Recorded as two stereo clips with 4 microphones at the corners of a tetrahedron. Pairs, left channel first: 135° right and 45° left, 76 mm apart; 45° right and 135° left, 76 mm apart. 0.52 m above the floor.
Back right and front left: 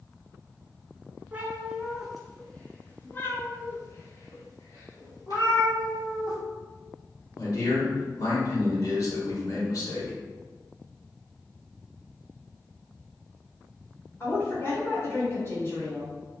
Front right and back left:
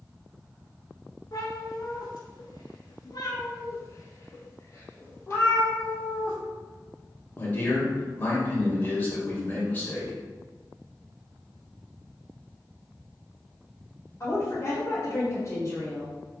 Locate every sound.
1.3 s a cat meowing: 20° right, 1.0 m; by 6.4 s 110° right, 2.5 m
7.4 s a man speaking: 105° right, 1.8 m
14.2 s a woman speaking: 85° right, 2.0 m